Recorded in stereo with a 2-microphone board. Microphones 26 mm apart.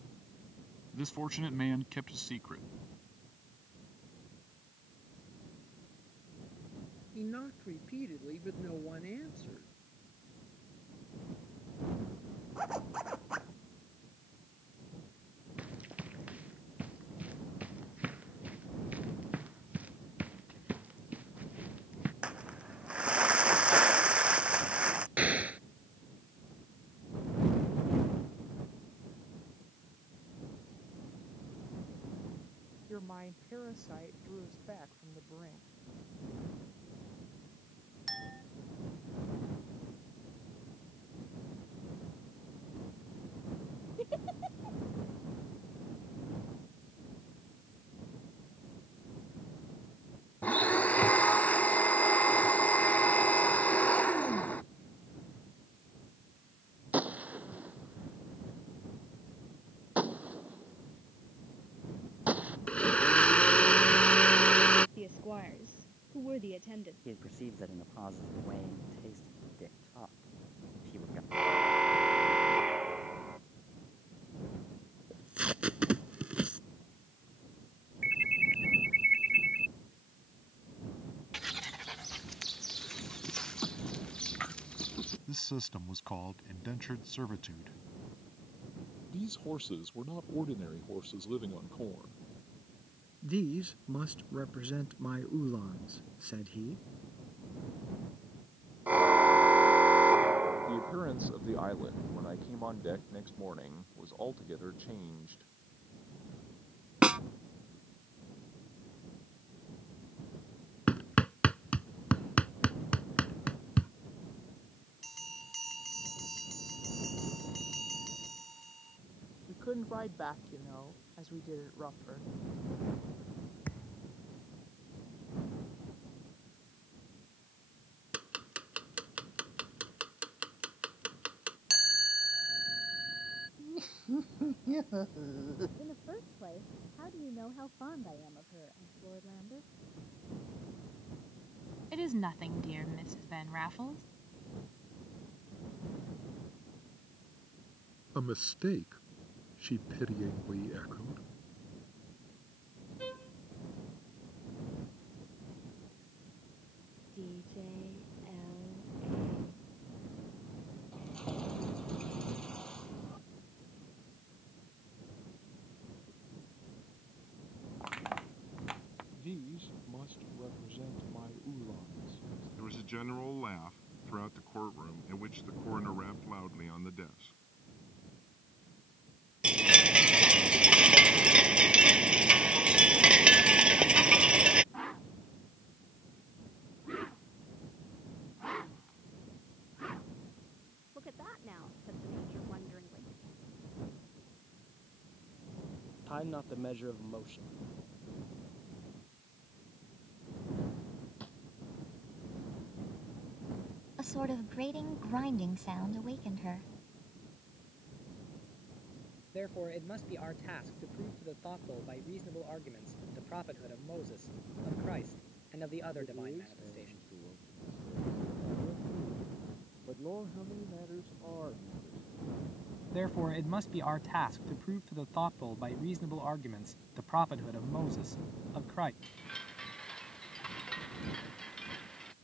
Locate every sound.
0.9 s a man speaking: 10° right (ahead or behind)
7.1 s a woman speaking: 45° left (ahead or behind)
12.6 s a zipper: 30° right (ahead or behind)
15.6 s running footsteps: 60° right (ahead or behind); by 22.1 s 80° right
22.2 s crumpling: 45° right (ahead or behind)
25.2 s an explosion: 70° right (ahead or behind)
32.9 s a woman speaking: 20° right (ahead or behind)
38.1 s a clink: 15° left (ahead or behind)
44.0 s a giggle: 25° left (ahead or behind)
50.4 s a blender: 85° left
56.9 s a gunshot: 80° right
62.7 s a blender: 60° left (ahead or behind)
65.0 s a woman speaking: 60° right (ahead or behind)
67.0 s a man speaking: 5° left (ahead or behind)
71.3 s a car horn: 35° right (ahead or behind)
75.1 s tape being pulled: 55° right (ahead or behind)
78.0 s an alarm: 30° right (ahead or behind)
81.3 s footsteps: 5° right (ahead or behind); by 85.2 s 50° left (ahead or behind)
85.3 s a man speaking: 30° left (ahead or behind)
89.1 s a man speaking: 25° left (ahead or behind)
93.2 s a man speaking: 50° right (ahead or behind)
98.9 s a car horn: 85° right
100.7 s a man speaking: 80° right
107.0 s a snare drum: 50° right (ahead or behind)
110.9 s hammering: 55° left (ahead or behind)
115.0 s a bell: 15° left (ahead or behind)
119.5 s a woman speaking: 10° right (ahead or behind)
123.7 s a thud: 85° left
128.1 s ticking: 60° right (ahead or behind)
131.7 s a chime: 20° right (ahead or behind)
133.6 s laughter: 40° right (ahead or behind)
135.8 s a woman speaking: 65° left (ahead or behind)
141.9 s a woman speaking: 35° right (ahead or behind)
148.2 s a man speaking: 55° right (ahead or behind)
153.0 s a trumpet: 60° left (ahead or behind)
157.1 s a woman speaking: 65° right (ahead or behind)
160.9 s keys jangling: 35° left (ahead or behind)
167.8 s crushing: 20° right (ahead or behind)
169.1 s a man speaking: 70° right (ahead or behind)
172.6 s a man speaking: 45° left (ahead or behind)
179.4 s a chime: 40° right (ahead or behind)
184.7 s a whoosh: 25° left (ahead or behind)
190.9 s a woman speaking: 70° right (ahead or behind)
196.1 s a man speaking: 10° left (ahead or behind)
201.2 s a drawer: 80° left
204.0 s a woman speaking: 20° right (ahead or behind)
209.3 s a man speaking: 40° left (ahead or behind)
216.0 s a man speaking: 80° right
222.9 s a man speaking: 20° right (ahead or behind)
229.0 s a chime: 30° left (ahead or behind)